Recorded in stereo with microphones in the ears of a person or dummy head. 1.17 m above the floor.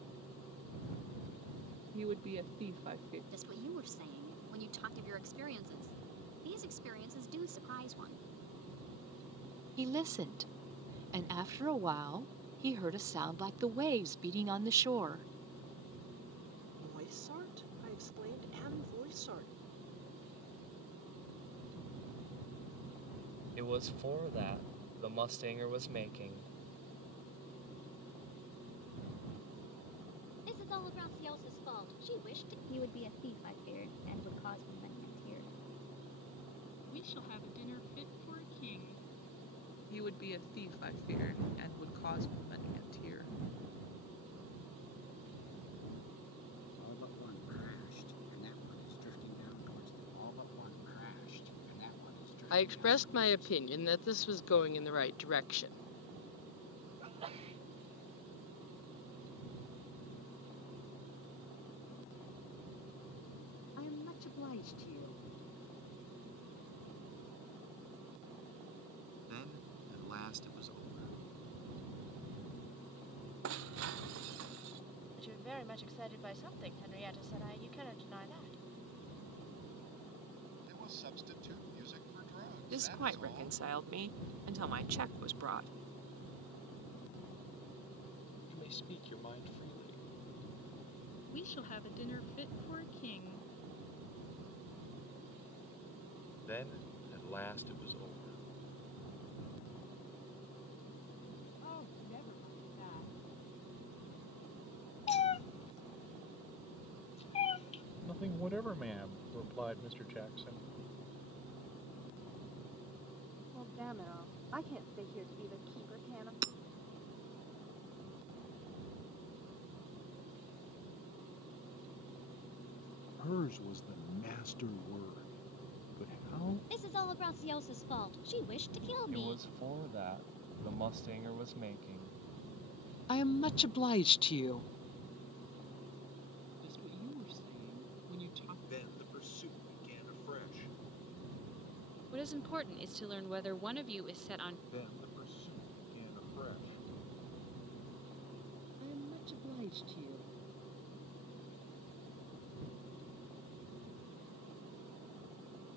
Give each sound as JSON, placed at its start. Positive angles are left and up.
{"t": 1.9, "sound": "a woman speaking", "side_deg": -40}
{"t": 3.3, "sound": "a woman speaking", "side_deg": -70}
{"t": 9.8, "sound": "a woman speaking", "side_deg": -20}
{"t": 16.8, "sound": "a woman speaking", "side_deg": -60}
{"t": 23.6, "sound": "a man speaking", "side_deg": -50}
{"t": 30.5, "sound": "a woman speaking", "side_deg": 40}
{"t": 32.7, "sound": "a woman speaking", "side_deg": 50}
{"t": 36.9, "sound": "a woman speaking", "side_deg": 35}
{"t": 39.9, "sound": "a woman speaking", "side_deg": 50}
{"t": 46.8, "sound": "a man speaking", "side_deg": 90}
{"t": 50.1, "sound": "a man speaking", "side_deg": 65}
{"t": 52.5, "sound": "a woman speaking", "side_deg": 65}
{"t": 57.0, "sound": "a sneeze", "side_deg": -25}
{"t": 63.8, "sound": "a woman speaking", "side_deg": 70}
{"t": 69.3, "sound": "a man speaking", "side_deg": -75}
{"t": 73.4, "sound": "breaking glass", "side_deg": -70}
{"t": 75.2, "sound": "a woman speaking", "side_deg": -5}
{"t": 80.7, "sound": "a man speaking", "side_deg": -60}
{"t": 82.7, "sound": "a woman speaking", "side_deg": -80}
{"t": 88.5, "sound": "a man speaking", "side_deg": 30}
{"t": 91.3, "sound": "a woman speaking", "side_deg": 35}
{"t": 96.5, "sound": "a man speaking", "side_deg": 5}
{"t": 101.6, "sound": "a woman speaking", "side_deg": 50}
{"t": 105.1, "sound": "a cat meowing", "side_deg": 35}
{"t": 108.0, "sound": "a man speaking", "side_deg": -5}
{"t": 113.5, "sound": "a woman speaking", "side_deg": 0}
{"t": 116.4, "sound": "hammering", "side_deg": -25}
{"t": 123.2, "sound": "a man speaking", "side_deg": 50}
{"t": 126.7, "sound": "a woman speaking", "side_deg": 30}
{"t": 129.1, "sound": "a man speaking", "side_deg": -50}
{"t": 133.1, "sound": "a woman speaking", "side_deg": 25}
{"t": 136.6, "sound": "a woman speaking", "side_deg": -35}
{"t": 138.7, "sound": "a man speaking", "side_deg": 50}
{"t": 142.1, "sound": "a woman speaking", "side_deg": -5}
{"t": 144.7, "sound": "a man speaking", "side_deg": 40}
{"t": 148.8, "sound": "a woman speaking", "side_deg": -35}